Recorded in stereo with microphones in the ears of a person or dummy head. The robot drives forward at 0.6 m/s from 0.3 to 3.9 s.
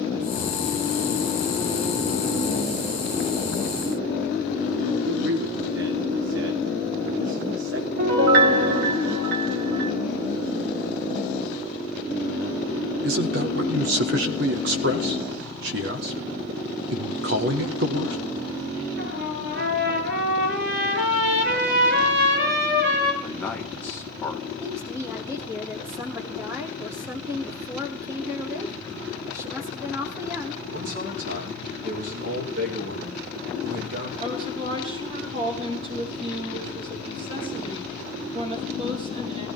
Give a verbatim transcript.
Isn't that what you sufficiently express, she asked, in calling it the worst? The night sparkled. Stevie, I did hear that somebody died or something before we came here to live. She must have been awfully young. Once on a time, there was an old beggar woman who had gone. I was obliged to recall him to a theme which was a necessity, one of close and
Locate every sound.
5.0 s a man speaking: 80° right, 1.2 m
8.0 s a piano: 55° right (ahead or behind), 1.1 m
13.0 s a man speaking: 60° right (ahead or behind), 1.5 m
19.0 s a trumpet: 75° right (ahead or behind), 5.5 m
23.2 s a man speaking: 10° left (ahead or behind), 2.5 m
24.6 s a woman speaking: 15° right (ahead or behind), 3 m
30.7 s a man speaking: 70° right (ahead or behind), 5 m
34.2 s a woman speaking: 35° right (ahead or behind), 5 m